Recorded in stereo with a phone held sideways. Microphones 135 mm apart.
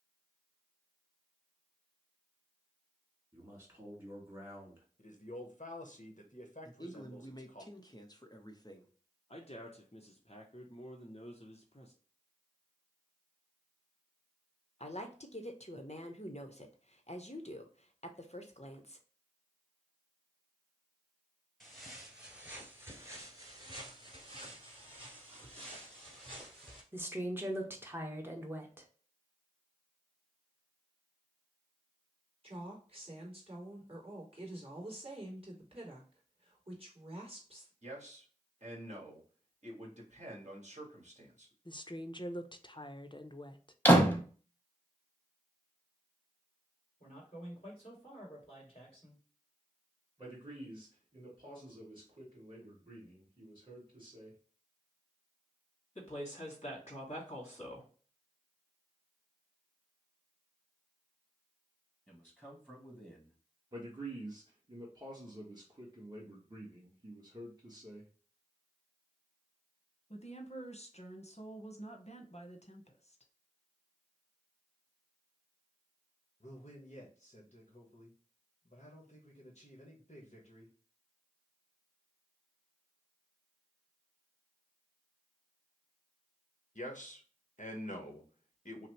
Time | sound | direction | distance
3.3 | a man speaking | 20° right (ahead or behind) | 2 m
5.0 | a man speaking | 65° left (ahead or behind) | 1.0 m
6.7 | a man speaking | 30° left (ahead or behind) | 0.8 m
9.3 | a man speaking | 50° left (ahead or behind) | 0.7 m
14.8 | a woman speaking | 55° left (ahead or behind) | 0.8 m
21.6 | footsteps | centre (ahead or behind) | 1.5 m
26.9 | a woman speaking | 15° right (ahead or behind) | 1.0 m
32.4 | a woman speaking | 45° right (ahead or behind) | 2 m
37.8 | a man speaking | 55° right (ahead or behind) | 1.6 m
41.6 | a woman speaking | 35° left (ahead or behind) | 0.6 m
43.9 | a door slam | 15° left (ahead or behind) | 0.9 m
47.0 | a man speaking | 45° left (ahead or behind) | 2.5 m
50.2 | a man speaking | 35° right (ahead or behind) | 2 m
56.0 | a woman speaking | 55° left (ahead or behind) | 2 m
62.1 | a man speaking | 15° left (ahead or behind) | 1.6 m
63.7 | a man speaking | 30° right (ahead or behind) | 1.1 m
70.1 | a woman speaking | 55° left (ahead or behind) | 0.9 m
76.4 | a man speaking | 55° left (ahead or behind) | 1.3 m
86.8 | a man speaking | 65° left (ahead or behind) | 1.1 m